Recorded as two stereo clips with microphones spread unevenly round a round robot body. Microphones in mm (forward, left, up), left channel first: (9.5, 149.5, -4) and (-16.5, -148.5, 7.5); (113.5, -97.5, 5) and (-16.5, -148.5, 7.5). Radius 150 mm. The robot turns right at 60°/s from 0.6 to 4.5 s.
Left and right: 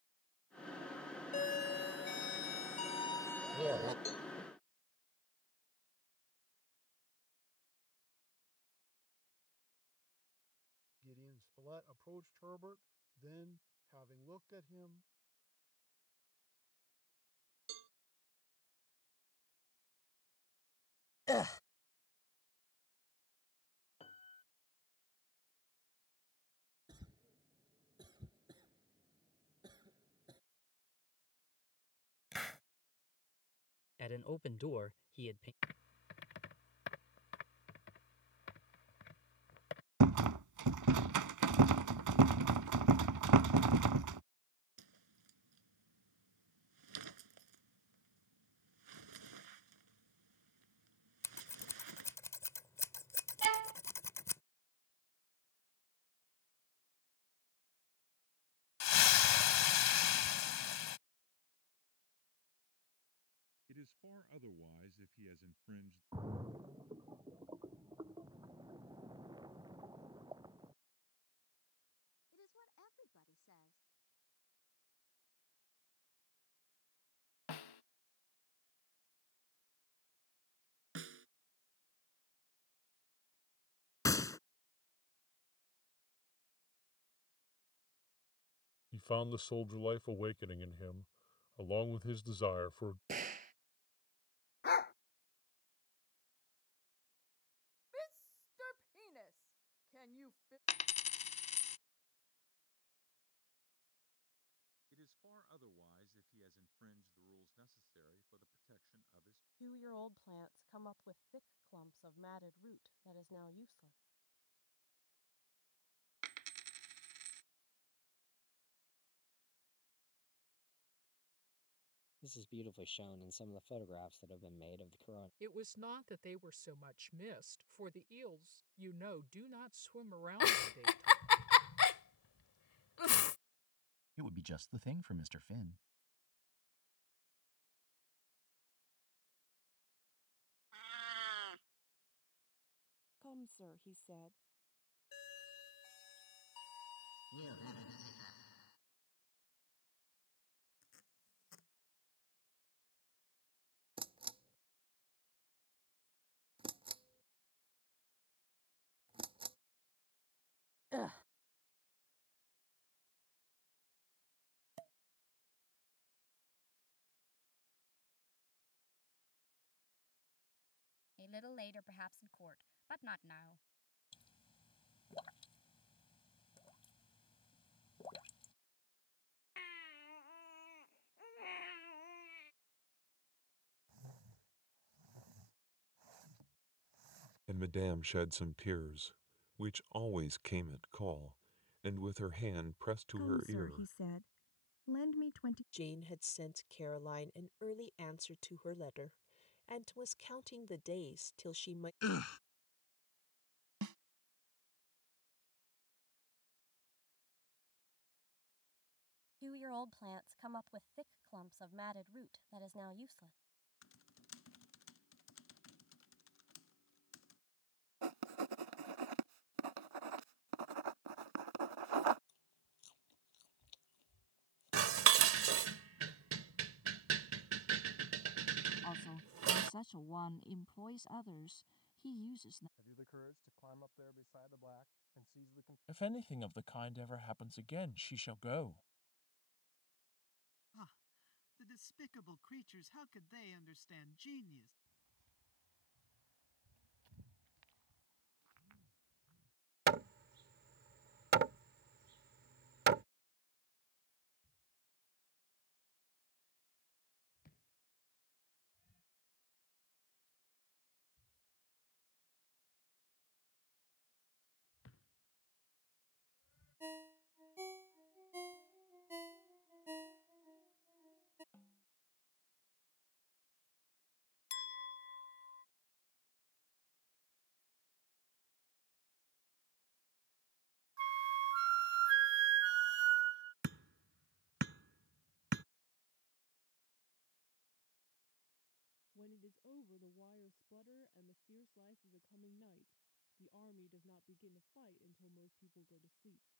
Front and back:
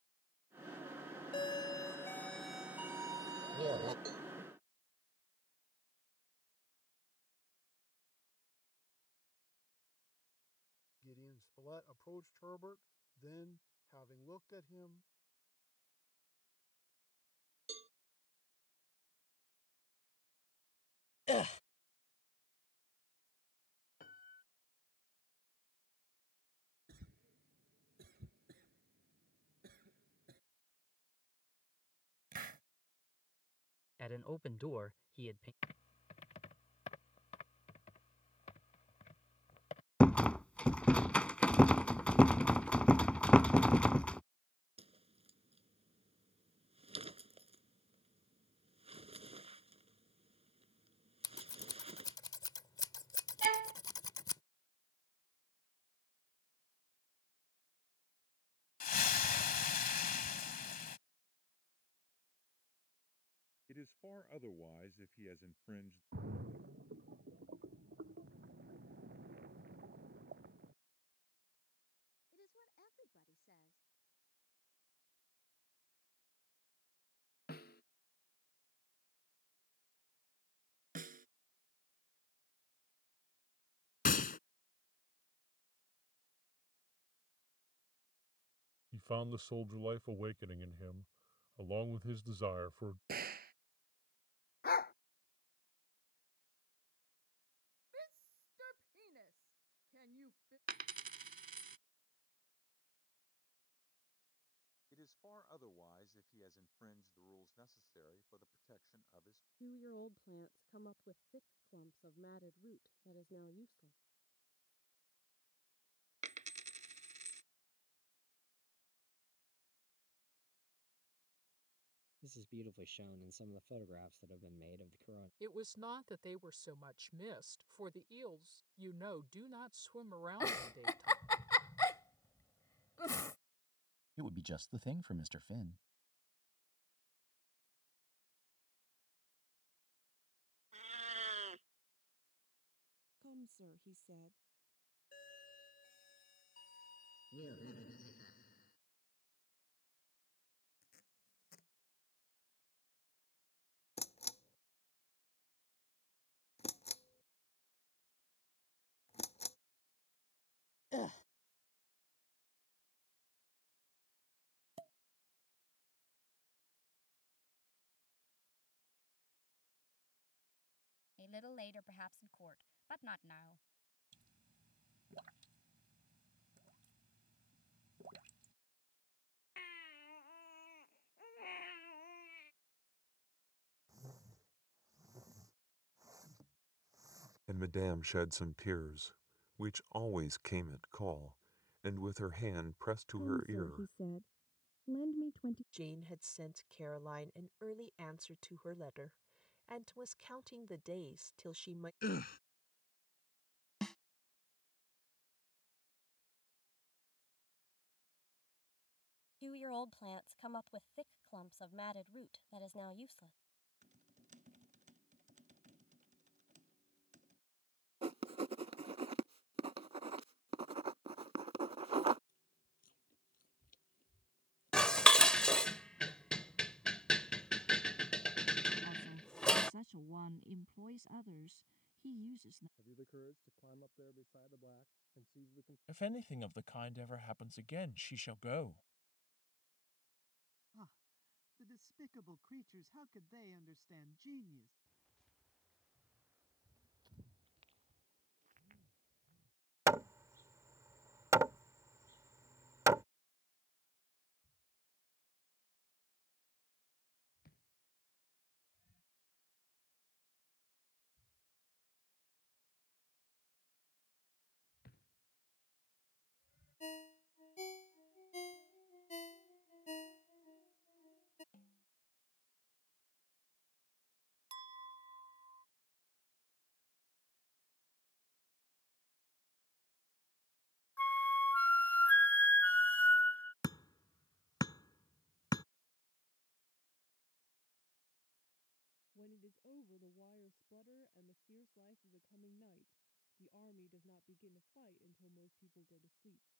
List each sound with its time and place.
1.3 s a doorbell: 40° left; by 4.0 s 160° right
4.0 s a cowbell: 155° left; by 4.3 s 165° left
11.0 s a man speaking: 20° right
17.7 s a cowbell: 120° right
21.3 s a gasp: 10° left
24.0 s a piano: 15° left
26.9 s a cough: 170° right
32.3 s a hiss: 175° left
34.0 s a man speaking: 90° left
35.6 s typing on a keyboard: 45° left
40.0 s a rattle: 60° right
44.8 s a whoosh: 115° right
51.2 s scissors: 20° left
53.4 s a violin: 145° right
58.8 s a splash: 50° left
63.7 s a man speaking: 55° right
66.1 s a splash: 170° right
72.3 s a woman speaking: 40° left
77.5 s a snare drum: 75° left
81.0 s a snare drum: 145° right
84.0 s a gunshot: 5° left
88.9 s a man speaking: 150° left
93.1 s a gunshot: 160° right
94.6 s a dog barking: 25° left
97.9 s a shout: 175° left
100.7 s a dropped coin: 155° left
104.9 s a man speaking: 45° right
109.6 s a woman speaking: 80° left
116.2 s a dropped coin: 120° right
122.2 s a man speaking: 160° left
125.4 s a woman speaking: 135° right
130.4 s a giggle: 85° left
134.2 s a man speaking: 110° right
140.7 s a cat meowing: 125° right
143.2 s a woman speaking: 170° left
145.1 s a doorbell: 70° left
150.8 s tape being pulled: 35° left
154.0 s a camera shutter: 20° right
160.9 s a gasp: 10° right
164.8 s a pop: 110° right
171.2 s a woman speaking: 25° left
174.1 s a pop: 155° left
179.6 s a baby crying: 25° left
183.9 s a whoosh: 90° right
187.5 s a man speaking: 135° right
193.2 s a woman speaking: 95° left
195.7 s a woman speaking: 125° left
202.0 s a gasp: 45° left
203.8 s a snare drum: 65° right
209.4 s a woman speaking: 20° right
213.8 s typing on a keyboard: 135° left
218.0 s writing: 105° right
222.3 s chewing: 80° left
224.7 s dishes clattering: 60° right
228.8 s a woman speaking: 160° left
232.8 s a man speaking: 80° left
235.9 s a woman speaking: 15° left
240.7 s a man speaking: 125° left
244.9 s footsteps: 60° right; by 249.5 s 145° right
249.9 s hammering: 110° right
254.4 s a thud: 20° left
261.2 s a thud: 35° left
266.8 s a ringtone: 10° right
271.5 s a snare drum: straight ahead
274.5 s a clink: 135° left
281.0 s a flute: 55° right
283.6 s hammering: 40° right
289.1 s a woman speaking: 35° left